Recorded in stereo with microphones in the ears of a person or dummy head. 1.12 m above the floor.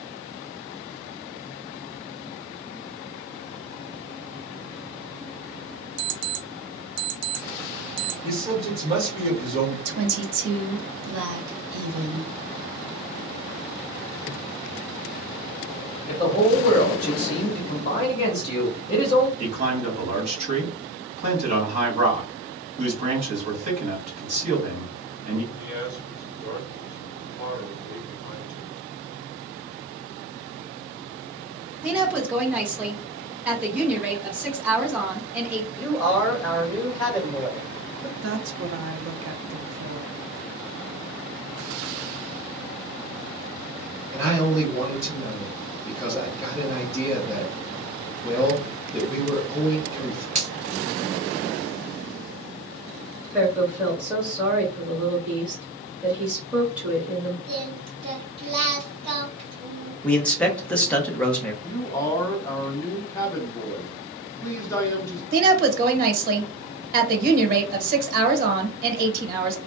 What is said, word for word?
His subjects must be of his own. twenty-two, black, even. If the whole world should seem to combine against you, it is only... He climbed up a large tree, planted on a high rock, whose branches were thick enough to conceal him, and he... He asked his darkness tomorrow will leave behind you. Cleanup was going nicely, at the union rate of six hours on and eight... You are our new cabin boy. But that's what I look at them for. And I only wanted to know because I got an idea that, well, that we were owing everything. Ferko felt so sorry for the little beast that he spoke to it in the... We inspect the stunted rosemary. You are our new cabin boy. Please, Diogenes. Cleanup was going nicely, at the union rate of six hours on and eighteen hours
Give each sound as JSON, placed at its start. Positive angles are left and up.
{"t": 6.0, "sound": "an alarm clock", "side_deg": -60, "distance_m": 0.9}
{"t": 8.2, "sound": "a man speaking", "side_deg": -30, "distance_m": 1.6}
{"t": 9.8, "sound": "a woman speaking", "side_deg": -65, "distance_m": 1.0}
{"t": 16.1, "sound": "a man speaking", "side_deg": 20, "distance_m": 1.1}
{"t": 19.4, "sound": "a man speaking", "side_deg": -35, "distance_m": 1.8}
{"t": 25.5, "sound": "a man speaking", "side_deg": -10, "distance_m": 2.0}
{"t": 31.8, "sound": "a woman speaking", "side_deg": -10, "distance_m": 0.6}
{"t": 35.8, "sound": "a man speaking", "side_deg": 0, "distance_m": 2.0}
{"t": 38.2, "sound": "a woman speaking", "side_deg": -65, "distance_m": 0.6}
{"t": 44.1, "sound": "a man speaking", "side_deg": 10, "distance_m": 1.9}
{"t": 50.4, "sound": "a finger snap", "side_deg": -40, "distance_m": 1.0}
{"t": 53.3, "sound": "a woman speaking", "side_deg": -5, "distance_m": 1.8}
{"t": 57.5, "sound": "singing", "side_deg": -30, "distance_m": 1.3}
{"t": 60.0, "sound": "a man speaking", "side_deg": 5, "distance_m": 0.6}
{"t": 61.6, "sound": "a man speaking", "side_deg": 15, "distance_m": 0.8}
{"t": 65.3, "sound": "a woman speaking", "side_deg": -55, "distance_m": 0.9}